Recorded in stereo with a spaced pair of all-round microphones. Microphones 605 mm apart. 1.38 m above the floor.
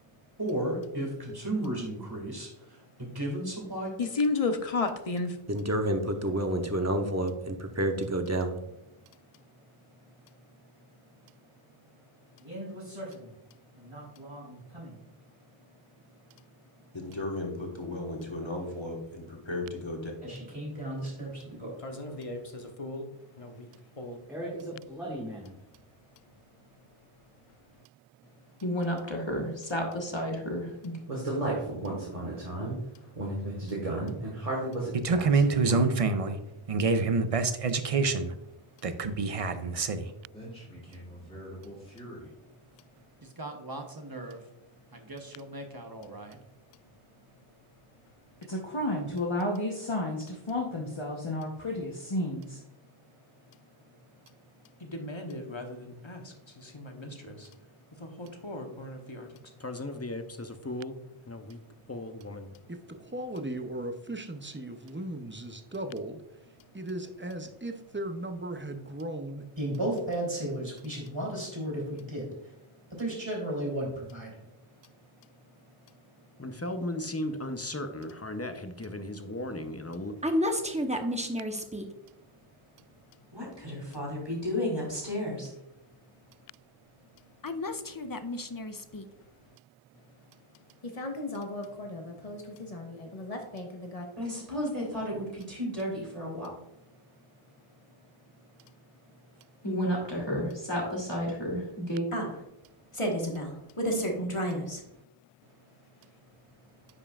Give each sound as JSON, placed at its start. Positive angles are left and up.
{"t": 0.4, "sound": "a man speaking", "side_deg": -40, "distance_m": 2.0}
{"t": 4.0, "sound": "a woman speaking", "side_deg": 70, "distance_m": 0.8}
{"t": 5.5, "sound": "a man speaking", "side_deg": -25, "distance_m": 0.7}
{"t": 12.4, "sound": "a man speaking", "side_deg": -75, "distance_m": 4.0}
{"t": 16.9, "sound": "a man speaking", "side_deg": 45, "distance_m": 1.4}
{"t": 20.2, "sound": "a man speaking", "side_deg": -55, "distance_m": 3.5}
{"t": 21.8, "sound": "a man speaking", "side_deg": 65, "distance_m": 1.0}
{"t": 24.3, "sound": "a man speaking", "side_deg": 0, "distance_m": 1.7}
{"t": 28.6, "sound": "a woman speaking", "side_deg": 45, "distance_m": 1.3}
{"t": 31.1, "sound": "a man speaking", "side_deg": -75, "distance_m": 1.6}
{"t": 34.9, "sound": "a man speaking", "side_deg": -65, "distance_m": 0.7}
{"t": 40.3, "sound": "a man speaking", "side_deg": 10, "distance_m": 2.5}
{"t": 43.2, "sound": "a man speaking", "side_deg": -35, "distance_m": 0.9}
{"t": 48.4, "sound": "a woman speaking", "side_deg": 50, "distance_m": 1.0}
{"t": 54.8, "sound": "a woman speaking", "side_deg": 50, "distance_m": 1.1}
{"t": 59.6, "sound": "a man speaking", "side_deg": 25, "distance_m": 0.6}
{"t": 62.7, "sound": "a man speaking", "side_deg": -20, "distance_m": 0.6}
{"t": 69.6, "sound": "a man speaking", "side_deg": -45, "distance_m": 3.5}
{"t": 76.4, "sound": "a man speaking", "side_deg": 25, "distance_m": 0.6}
{"t": 80.2, "sound": "a woman speaking", "side_deg": -10, "distance_m": 0.8}
{"t": 83.3, "sound": "a woman speaking", "side_deg": -45, "distance_m": 3.5}
{"t": 87.4, "sound": "a woman speaking", "side_deg": 35, "distance_m": 0.5}
{"t": 90.8, "sound": "a woman speaking", "side_deg": 75, "distance_m": 1.2}
{"t": 94.2, "sound": "a woman speaking", "side_deg": -85, "distance_m": 3.0}
{"t": 99.6, "sound": "a woman speaking", "side_deg": 45, "distance_m": 2.5}
{"t": 102.1, "sound": "a woman speaking", "side_deg": 55, "distance_m": 1.5}